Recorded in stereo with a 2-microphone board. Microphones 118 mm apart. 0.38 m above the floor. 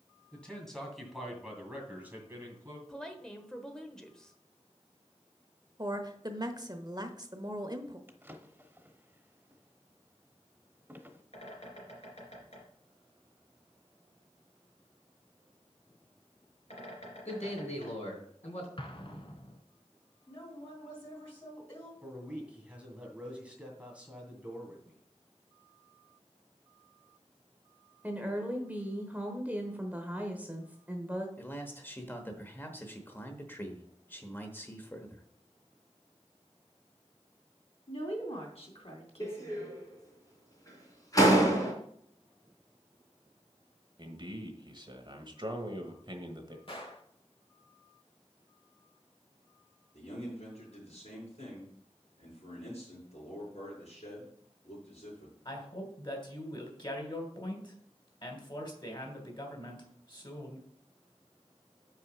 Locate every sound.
0.3 s a man speaking: 10° left (ahead or behind), 2 m; by 2.8 s 25° right (ahead or behind), 2 m
2.9 s a woman speaking: 5° left (ahead or behind), 1.0 m
5.8 s a woman speaking: 35° right (ahead or behind), 0.9 m
8.1 s a drawer: 15° right (ahead or behind), 0.8 m
11.3 s a bird: 60° left (ahead or behind), 3 m
17.2 s a man speaking: 70° left (ahead or behind), 3 m
18.8 s an explosion: 50° left (ahead or behind), 1.1 m
20.3 s a woman speaking: 50° left (ahead or behind), 2.5 m
22.0 s a man speaking: 10° right (ahead or behind), 2.5 m
28.0 s a woman speaking: 15° right (ahead or behind), 1.1 m
31.4 s a man speaking: 15° left (ahead or behind), 1.0 m
37.9 s a woman speaking: 60° left (ahead or behind), 2.5 m
39.2 s a door slam: 30° left (ahead or behind), 3 m
44.0 s a man speaking: 40° right (ahead or behind), 1.4 m
46.7 s a gunshot: 50° left (ahead or behind), 1.2 m
49.9 s a man speaking: 60° left (ahead or behind), 4 m
55.5 s a woman speaking: 40° left (ahead or behind), 2.5 m